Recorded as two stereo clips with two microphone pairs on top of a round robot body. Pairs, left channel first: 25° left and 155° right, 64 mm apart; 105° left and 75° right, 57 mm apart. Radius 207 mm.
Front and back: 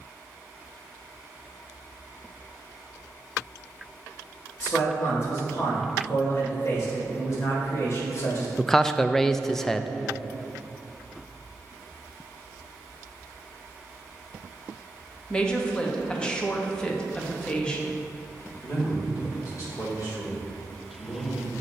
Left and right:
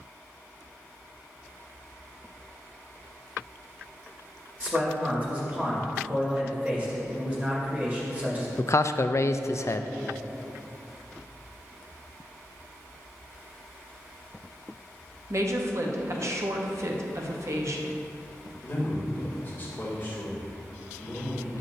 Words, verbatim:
Sweat month was upon him, toil had faced it, and it was not creation such as... Lukashka raised his head. Major Flint had a short fit of the face.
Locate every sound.
4.6 s a man speaking: 15° right, 2 m
8.6 s a man speaking: 115° left, 0.5 m
15.3 s a woman speaking: 50° right, 1.1 m
18.6 s a man speaking: 50° left, 2.5 m